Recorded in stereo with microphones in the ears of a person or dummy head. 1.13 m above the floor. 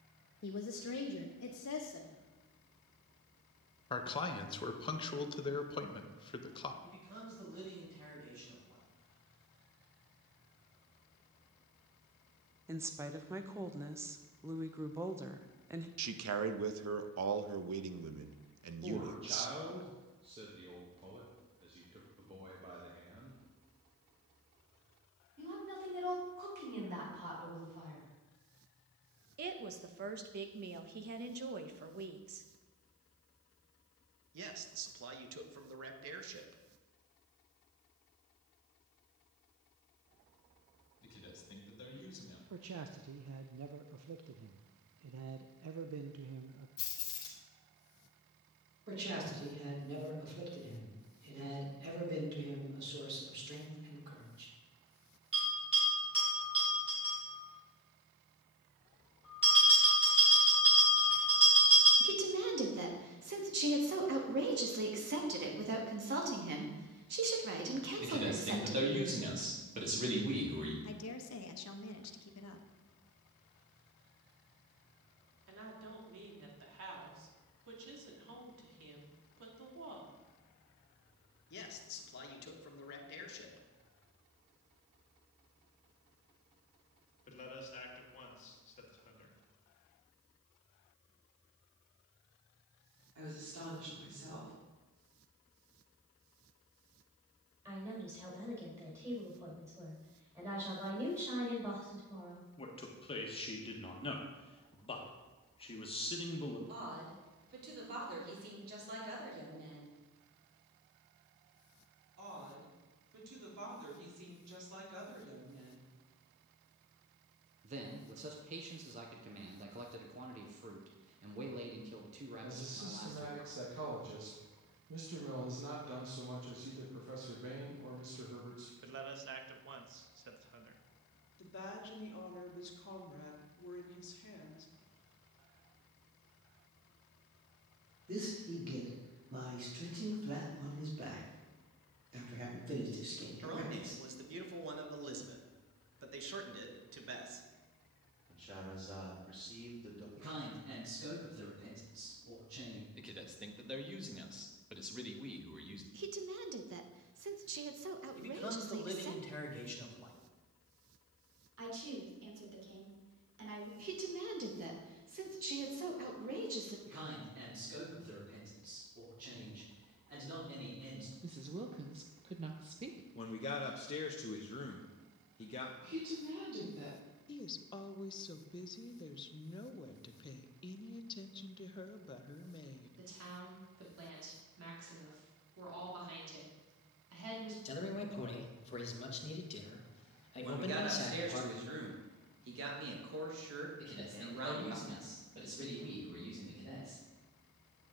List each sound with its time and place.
0.4 s a woman speaking: 50° left (ahead or behind), 0.6 m; by 2.1 s 80° left, 1.4 m
3.9 s a man speaking: 25° left (ahead or behind), 0.9 m
6.8 s a man speaking: 45° right (ahead or behind), 5.5 m
12.7 s a woman speaking: 10° right (ahead or behind), 0.6 m
16.0 s a man speaking: 90° right, 0.8 m
18.8 s a man speaking: 25° right (ahead or behind), 1.3 m
25.4 s a woman speaking: 50° right (ahead or behind), 4 m
29.4 s a woman speaking: 45° right (ahead or behind), 0.8 m
34.3 s a man speaking: 70° right (ahead or behind), 1.2 m
41.0 s a man speaking: 55° left (ahead or behind), 2.5 m
42.5 s a man speaking: 75° right (ahead or behind), 0.5 m
46.8 s keys jangling: 25° left (ahead or behind), 1.8 m
48.9 s a man speaking: 55° right (ahead or behind), 4.5 m
55.3 s a bell: 30° right (ahead or behind), 5 m
62.0 s a woman speaking: 50° right (ahead or behind), 1.6 m
68.0 s a man speaking: 35° right (ahead or behind), 2 m
70.8 s a woman speaking: 80° left, 1.1 m
75.5 s a woman speaking: 70° right (ahead or behind), 2 m
81.5 s a man speaking: 55° left (ahead or behind), 1.8 m
87.3 s a man speaking: 40° left (ahead or behind), 2.0 m
93.2 s a woman speaking: 80° right, 3.5 m
97.7 s a woman speaking: 15° right (ahead or behind), 4 m
102.6 s a man speaking: 30° left (ahead or behind), 1.2 m
106.7 s a woman speaking: 55° right (ahead or behind), 3 m
112.2 s a woman speaking: 80° right, 3 m
117.6 s a man speaking: 35° right (ahead or behind), 0.9 m
122.4 s a man speaking: 75° right (ahead or behind), 1.4 m
128.8 s a man speaking: 60° right (ahead or behind), 1.0 m
131.4 s a woman speaking: 60° left (ahead or behind), 1.7 m
138.1 s a man speaking: 40° right (ahead or behind), 3 m
143.4 s a man speaking: 65° right (ahead or behind), 1.5 m
148.3 s a man speaking: 25° right (ahead or behind), 1.9 m
150.2 s a man speaking: 80° right, 4.5 m
152.9 s a man speaking: 5° right (ahead or behind), 1.2 m
155.9 s a woman speaking: 60° right (ahead or behind), 1.0 m
158.2 s a man speaking: 10° left (ahead or behind), 2 m
161.6 s a woman speaking: 70° right (ahead or behind), 3 m
163.8 s a woman speaking: 40° right (ahead or behind), 1.7 m
166.9 s a man speaking: 45° right (ahead or behind), 3 m
171.2 s a woman speaking: 30° right (ahead or behind), 0.7 m
173.2 s a man speaking: 35° left (ahead or behind), 0.9 m
175.8 s a woman speaking: 55° right (ahead or behind), 3 m
177.3 s a woman speaking: 25° left (ahead or behind), 0.7 m
183.0 s a woman speaking: 75° right (ahead or behind), 2 m
187.7 s a man speaking: 35° left (ahead or behind), 1.6 m
190.4 s a man speaking: 70° right (ahead or behind), 1.5 m
193.8 s a man speaking: 40° right (ahead or behind), 4.5 m